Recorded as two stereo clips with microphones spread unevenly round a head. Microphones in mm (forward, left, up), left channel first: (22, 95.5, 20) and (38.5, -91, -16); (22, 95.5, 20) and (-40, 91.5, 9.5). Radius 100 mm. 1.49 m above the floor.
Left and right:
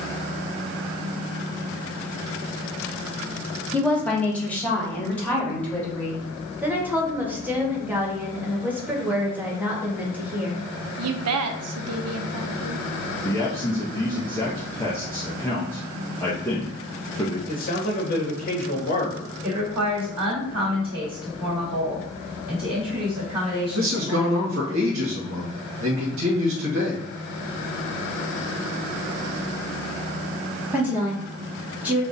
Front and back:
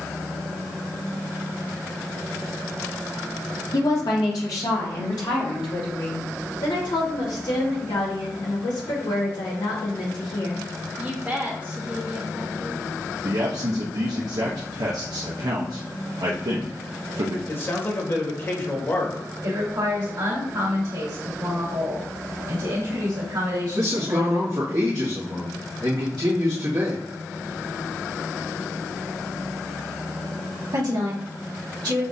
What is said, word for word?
He was by nature shy and retiring to a degree. Then I told him of Sturm and Gaudian and the whispered words I had not been meant to hear. You bet, said the idiot happily. The absence of these exact tests accounts, I think, for the... It sounds like a bit of occasional work. It requires uncommon taste to form a whole and to introduce accommodations. This has gone on for ages among them and continues today. twenty-nine. June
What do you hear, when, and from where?
3.7 s a woman speaking: 15° left, 1.2 m
6.6 s a woman speaking: 5° right, 1.4 m
11.0 s a woman speaking: 90° right, 0.7 m
13.2 s a man speaking: 175° left, 0.7 m
17.5 s a man speaking: 55° left, 1.8 m
19.4 s a woman speaking: 150° right, 1.8 m
23.8 s a man speaking: 115° right, 1.5 m
30.7 s a woman speaking: 170° right, 1.3 m